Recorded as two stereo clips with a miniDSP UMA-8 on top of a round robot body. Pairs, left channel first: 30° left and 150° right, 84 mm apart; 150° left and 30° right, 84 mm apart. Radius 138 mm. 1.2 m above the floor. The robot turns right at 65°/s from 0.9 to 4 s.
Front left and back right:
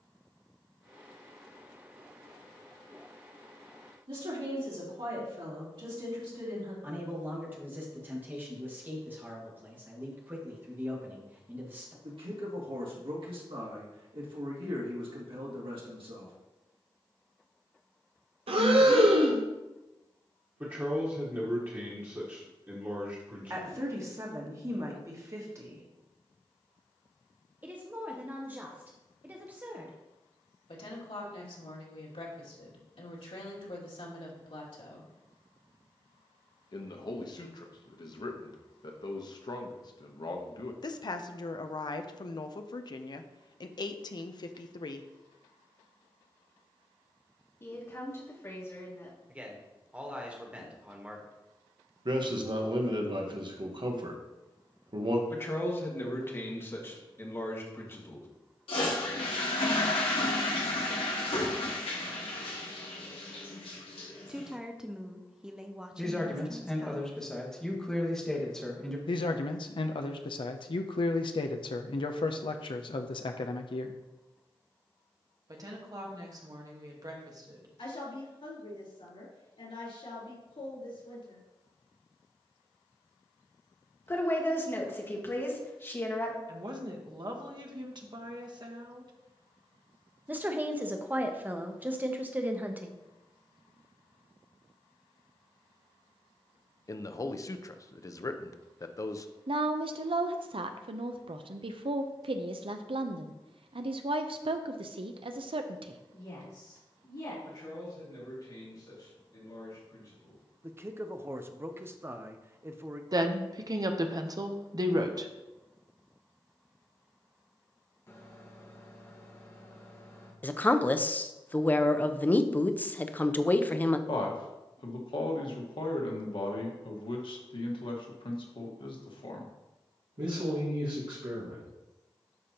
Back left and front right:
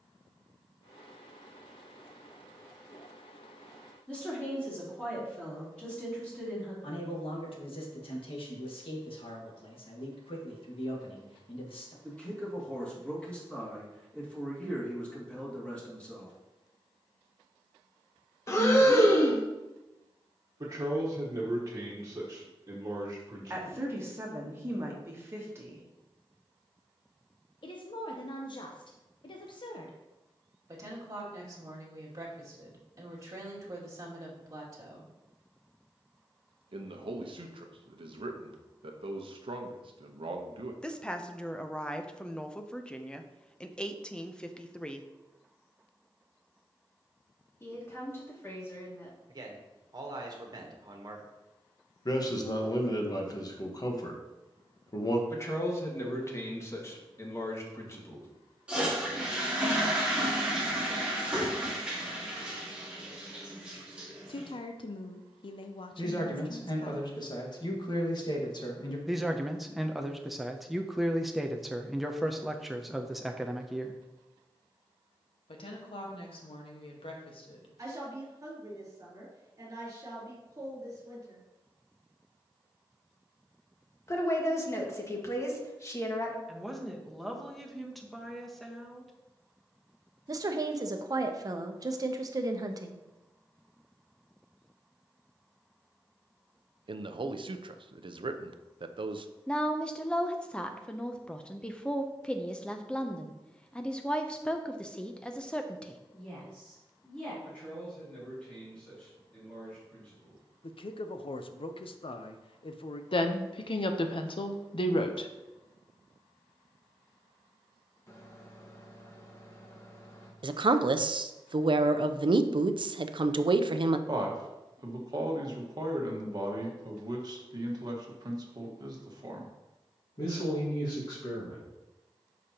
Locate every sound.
4.1 s a woman speaking: 135° right, 3 m
6.8 s a man speaking: 145° left, 1.9 m
12.0 s a man speaking: 135° right, 2.5 m
18.5 s breathing: 150° right, 0.8 m
20.6 s a man speaking: 85° right, 1.3 m
23.5 s a woman speaking: 95° right, 1.2 m
27.6 s a woman speaking: 140° left, 0.9 m
30.7 s a woman speaking: 20° left, 2.5 m
36.7 s a man speaking: 10° right, 1.0 m
40.8 s a woman speaking: 70° left, 0.7 m
47.6 s a woman speaking: 90° left, 3 m
49.3 s a man speaking: 75° right, 1.3 m
52.0 s a man speaking: 170° right, 1.3 m
55.3 s a man speaking: 90° left, 1.9 m
58.7 s a toilet flushing: 45° left, 1.5 m
64.3 s a woman speaking: 130° left, 0.5 m
66.0 s a man speaking: 115° left, 1.8 m
69.1 s a man speaking: 55° left, 0.6 m
75.5 s a woman speaking: 160° left, 1.4 m
77.8 s a woman speaking: 20° left, 4 m
84.1 s a woman speaking: 95° left, 1.7 m
86.5 s a woman speaking: 125° right, 1.4 m
90.3 s a woman speaking: 80° right, 0.8 m
96.9 s a man speaking: 20° right, 0.7 m
99.5 s a woman speaking: 130° right, 0.6 m
106.1 s a woman speaking: 70° left, 3.5 m
107.4 s a man speaking: 75° left, 4 m
110.6 s a man speaking: 150° left, 0.7 m
113.1 s a woman speaking: 165° left, 0.8 m
118.1 s a microwave: 90° left, 1.5 m
120.4 s a woman speaking: 40° right, 0.7 m
124.1 s a man speaking: 10° left, 1.6 m
130.2 s a man speaking: 175° right, 1.9 m